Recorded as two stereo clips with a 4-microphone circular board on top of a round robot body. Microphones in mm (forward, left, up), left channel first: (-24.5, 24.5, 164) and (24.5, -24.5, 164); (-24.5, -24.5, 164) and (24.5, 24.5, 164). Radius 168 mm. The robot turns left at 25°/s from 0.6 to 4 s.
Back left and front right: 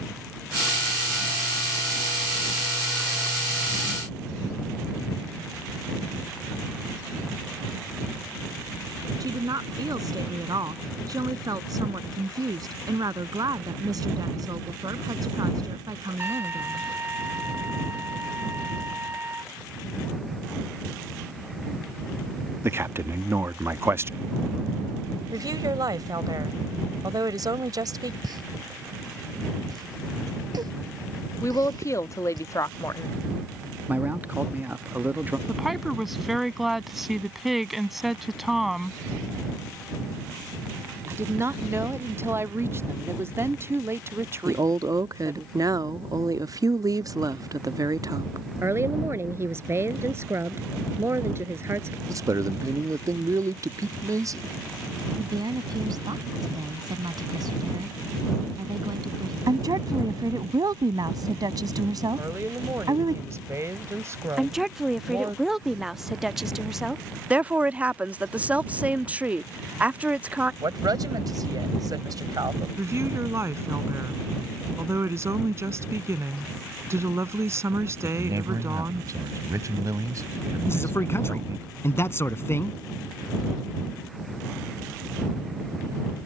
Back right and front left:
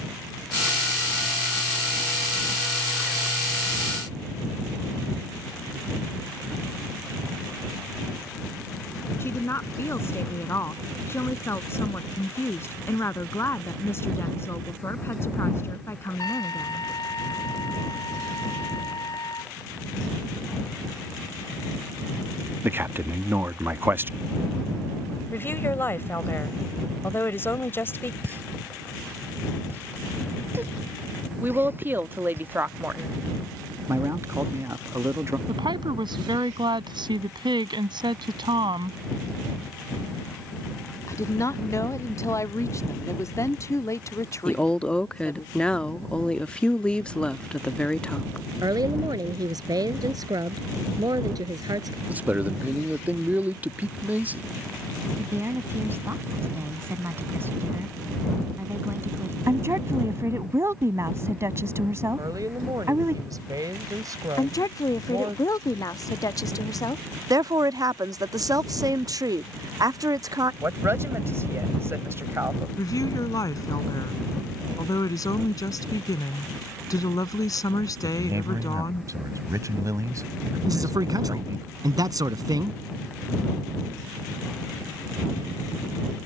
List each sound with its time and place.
9.2 s a woman speaking: 80° right
16.2 s a trumpet: 105° right
22.6 s a man speaking: 5° right
25.3 s a woman speaking: 75° right
28.2 s a pop: 15° right
31.4 s a woman speaking: 100° left
33.9 s a man speaking: 15° left
35.5 s a woman speaking: 45° left
41.1 s a woman speaking: 95° right
44.5 s a woman speaking: 60° right
48.6 s a woman speaking: 10° left
52.1 s a man speaking: 20° right
55.2 s a woman speaking: 15° right
59.5 s a woman speaking: 10° right
62.2 s a woman speaking: 10° left
64.4 s a woman speaking: 130° right
67.3 s a woman speaking: 25° left
70.6 s a woman speaking: 10° right
72.8 s a woman speaking: 95° right
78.0 s a man speaking: straight ahead
80.7 s a man speaking: 80° left